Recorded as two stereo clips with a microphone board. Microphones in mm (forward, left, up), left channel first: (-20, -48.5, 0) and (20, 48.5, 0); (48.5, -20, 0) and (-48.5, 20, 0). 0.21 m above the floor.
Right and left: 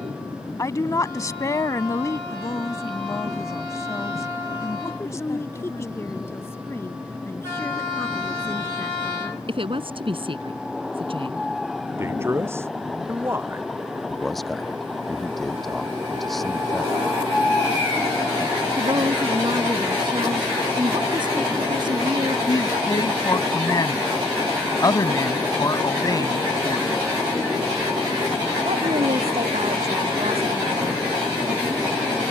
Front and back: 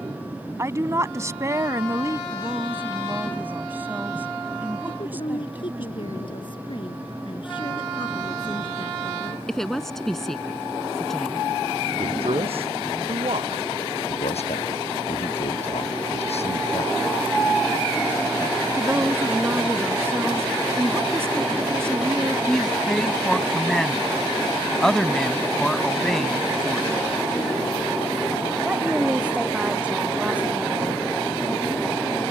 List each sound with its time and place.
0.6 s a woman speaking: 155° right
2.3 s a woman speaking: 145° right
4.9 s a woman speaking: 45° right
9.5 s a woman speaking: 65° left
12.0 s a man speaking: 135° left
14.1 s a man speaking: 25° right
18.8 s a woman speaking: 95° left
22.5 s a man speaking: 105° right
28.6 s a woman speaking: 80° left